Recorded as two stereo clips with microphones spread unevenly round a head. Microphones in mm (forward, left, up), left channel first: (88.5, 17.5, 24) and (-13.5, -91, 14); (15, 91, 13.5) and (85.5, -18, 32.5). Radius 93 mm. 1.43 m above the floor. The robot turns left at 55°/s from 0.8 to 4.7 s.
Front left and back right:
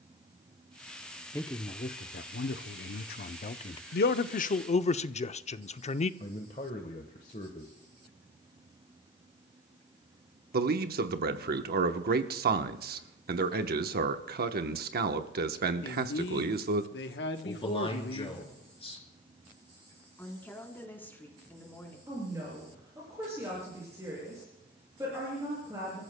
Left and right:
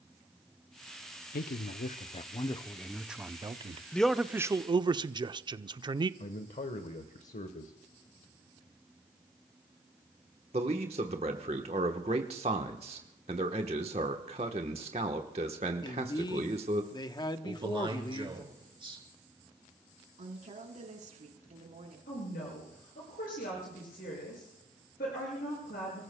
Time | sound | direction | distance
1.3 | a man speaking | 125° left | 0.6 m
3.9 | a man speaking | 45° left | 0.6 m
6.2 | a man speaking | 100° left | 1.2 m
10.5 | a man speaking | 115° right | 1.1 m
15.8 | a man speaking | 65° left | 1.0 m
17.4 | a man speaking | 5° right | 4 m
20.2 | a woman speaking | 30° right | 4 m
22.1 | a woman speaking | 150° left | 6.5 m